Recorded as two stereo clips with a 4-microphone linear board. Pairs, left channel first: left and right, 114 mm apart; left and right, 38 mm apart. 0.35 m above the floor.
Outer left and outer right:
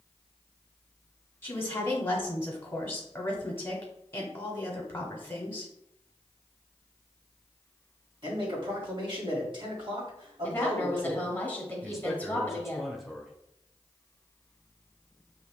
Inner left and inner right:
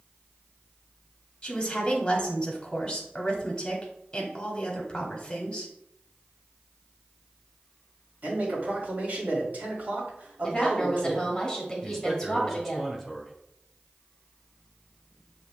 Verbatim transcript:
She was having lessons, of course, arithmetic and all the other proper things. And make a proclamation that at ten o'clock... If Abner was at home, I should think he'd been swapping again. Explanatory.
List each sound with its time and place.
1.4 s a woman speaking: 20° left (ahead or behind), 1.0 m
8.2 s a man speaking: 45° right (ahead or behind), 1.9 m
10.4 s a woman speaking: 15° left (ahead or behind), 1.4 m
11.8 s a man speaking: centre (ahead or behind), 1.1 m